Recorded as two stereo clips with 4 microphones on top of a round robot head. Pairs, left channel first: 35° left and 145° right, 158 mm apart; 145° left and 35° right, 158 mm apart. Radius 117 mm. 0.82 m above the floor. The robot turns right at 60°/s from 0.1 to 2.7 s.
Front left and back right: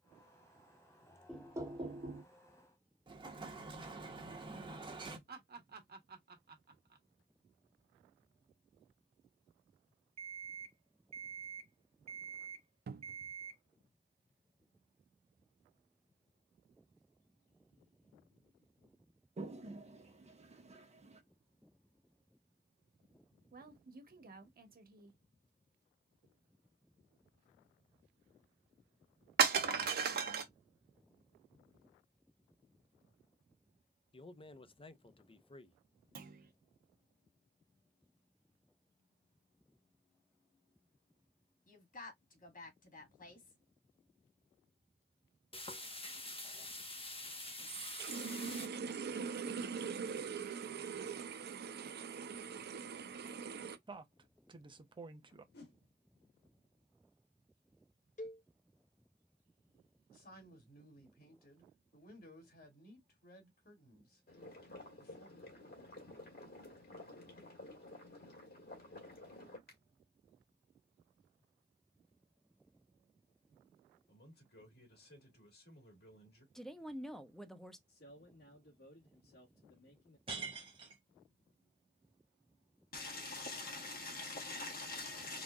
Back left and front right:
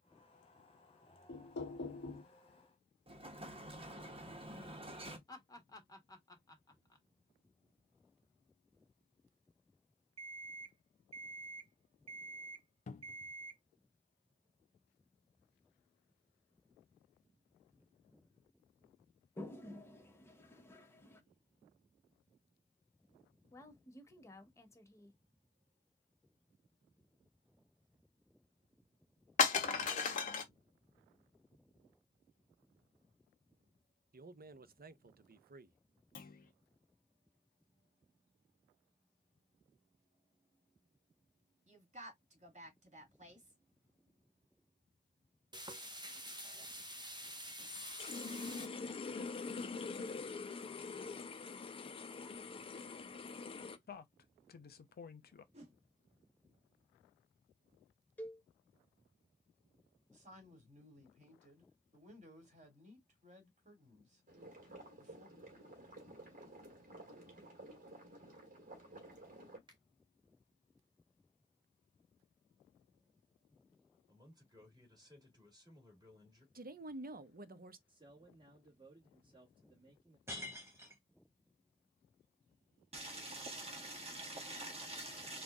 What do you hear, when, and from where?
1.3 s knocking: 125° left, 0.9 m; by 2.2 s straight behind, 0.9 m
3.1 s an explosion: 90° right, 1.1 m
5.3 s laughter: 150° right, 1.4 m
10.2 s an alarm clock: 90° right, 0.8 m
12.9 s a cupboard door: 170° right, 0.6 m
19.4 s a toilet flushing: 145° right, 1.2 m
23.5 s a woman speaking: 145° right, 1.5 m
29.4 s breaking glass: 170° right, 1.1 m
34.1 s a man speaking: 20° right, 0.6 m
36.1 s a clunk: straight behind, 0.8 m
41.7 s a woman speaking: 5° left, 2.5 m
45.5 s frying: 10° left, 1.2 m
47.7 s a running tap: 160° right, 0.6 m
53.9 s a woman speaking: 155° left, 0.9 m
55.5 s a whoosh: 15° left, 1.6 m
58.2 s a cowbell: 65° left, 1.1 m
60.1 s a man speaking: 10° left, 2.5 m
64.3 s boiling: 5° left, 1.8 m
69.7 s a finger snap: 25° left, 2 m
74.1 s a man speaking: 30° left, 2 m
76.5 s a woman speaking: 55° right, 0.8 m
77.9 s a man speaking: 20° left, 1.9 m
80.3 s breaking glass: 100° right, 0.7 m
82.9 s boiling: 15° left, 1.7 m